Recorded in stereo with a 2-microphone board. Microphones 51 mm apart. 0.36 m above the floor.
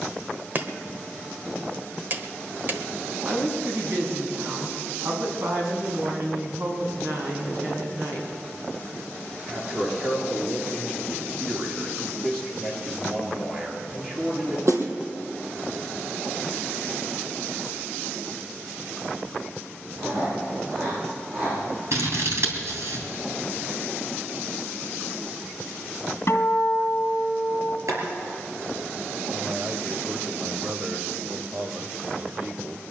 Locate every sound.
0.6 s chopping: 40° right (ahead or behind), 1.1 m
3.2 s a woman speaking: 60° right (ahead or behind), 3.5 m
9.5 s a man speaking: 40° right (ahead or behind), 4.5 m
14.7 s a snare drum: 60° right (ahead or behind), 3 m
20.0 s chewing: 50° right (ahead or behind), 8.5 m
21.9 s scissors: 65° right (ahead or behind), 3 m
26.3 s a guitar: 60° left (ahead or behind), 2 m
27.9 s boiling: 80° right, 4 m
29.3 s a man speaking: 45° right (ahead or behind), 1.5 m